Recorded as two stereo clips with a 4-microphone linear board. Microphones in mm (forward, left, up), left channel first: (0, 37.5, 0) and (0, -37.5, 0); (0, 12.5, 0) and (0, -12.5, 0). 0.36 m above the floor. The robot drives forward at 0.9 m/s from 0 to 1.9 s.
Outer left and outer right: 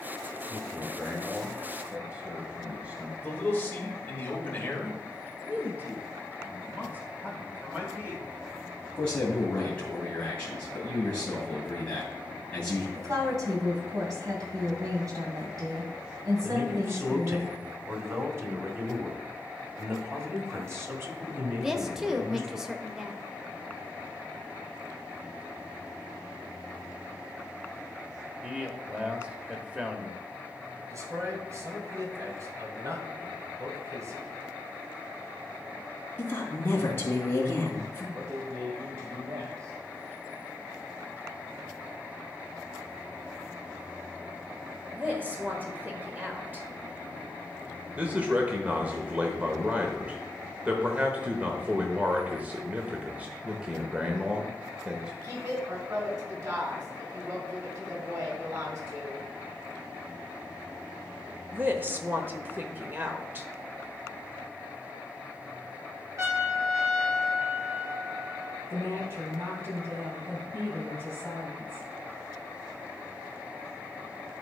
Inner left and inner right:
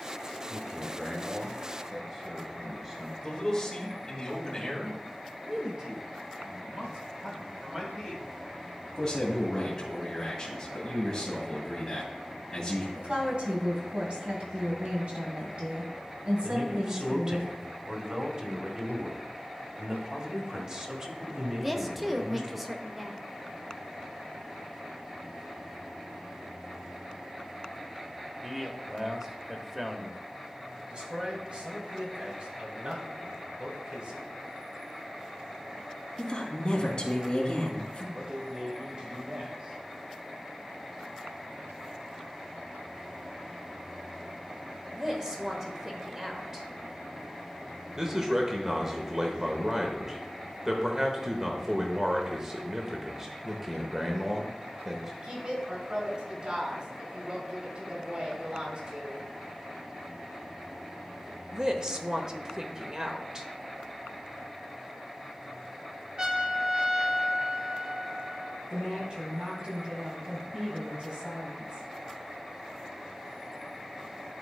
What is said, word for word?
The little seat in the open air? Really cute. It might be. Of course, they have no right to order your actions, but you yourself will agree that, as usual. The flower table, of course, had to be arranged on that day, and suddenly so obtained or developed in the regular way, and the positive prints subsequently made. This too went to certain data. He at last had found me. Describe some of the effects of not or Casey. He thought never to meet me again. But they were able to do next. This wanted thinking out. This is recognizable late by writers that perhaps do not fully mark its significance. Look here, Grandma. Keep it or throw it to the dogs if you won't give it to the boy it belongs to. This wanted thinking out. The matron knocked him down and beat him into silence.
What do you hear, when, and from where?
0.5 s a man speaking: 30° right (ahead or behind), 1.2 m; by 3.1 s 20° right (ahead or behind), 1.8 m
3.2 s a man speaking: 25° left (ahead or behind), 1.6 m
5.4 s a man speaking: 25° right (ahead or behind), 2.5 m
8.9 s a man speaking: 15° left (ahead or behind), 2 m
12.9 s a woman speaking: 55° right (ahead or behind), 2.5 m
16.4 s a man speaking: 35° right (ahead or behind), 1.5 m
21.6 s a woman speaking: 5° right (ahead or behind), 0.8 m
28.4 s a man speaking: 15° right (ahead or behind), 1.0 m
30.9 s a man speaking: 45° right (ahead or behind), 2 m
36.2 s a woman speaking: 35° left (ahead or behind), 2.5 m
38.1 s a man speaking: 45° right (ahead or behind), 1.2 m
45.0 s a woman speaking: 25° right (ahead or behind), 1.3 m
48.0 s a man speaking: 20° right (ahead or behind), 0.9 m
53.4 s a man speaking: 15° right (ahead or behind), 0.9 m
55.2 s a woman speaking: 50° right (ahead or behind), 3.5 m
61.5 s a woman speaking: 30° right (ahead or behind), 0.9 m
66.2 s a trumpet: 45° right (ahead or behind), 1.6 m
68.7 s a woman speaking: 40° right (ahead or behind), 2.0 m